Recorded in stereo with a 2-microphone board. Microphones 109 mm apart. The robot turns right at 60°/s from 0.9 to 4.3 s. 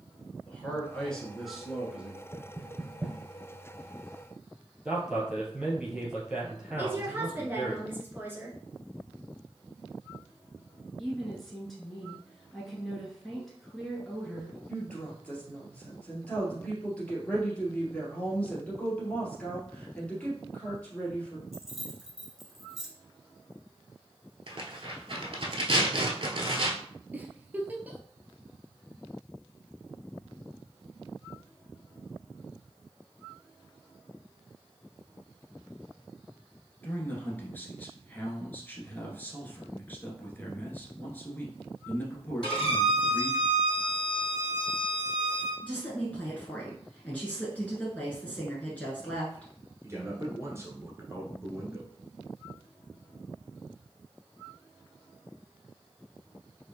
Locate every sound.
0.5 s a man speaking: 10° left (ahead or behind), 1.3 m; by 2.2 s 15° right (ahead or behind), 1.3 m
2.3 s knocking: 25° left (ahead or behind), 1.1 m; by 3.1 s 10° right (ahead or behind), 1.1 m
4.8 s a man speaking: 5° right (ahead or behind), 2.0 m
6.8 s a woman speaking: 20° right (ahead or behind), 1.5 m
11.0 s a woman speaking: centre (ahead or behind), 1.5 m
14.7 s a woman speaking: 10° left (ahead or behind), 1.9 m
21.5 s keys jangling: 5° right (ahead or behind), 1.2 m
24.5 s tearing paper: 55° right (ahead or behind), 0.9 m
27.1 s a giggle: 15° right (ahead or behind), 0.8 m
36.8 s a man speaking: 20° left (ahead or behind), 1.2 m
42.4 s a violin: 55° left (ahead or behind), 2 m
45.6 s a woman speaking: 15° left (ahead or behind), 1.2 m
49.8 s a man speaking: 25° right (ahead or behind), 1.3 m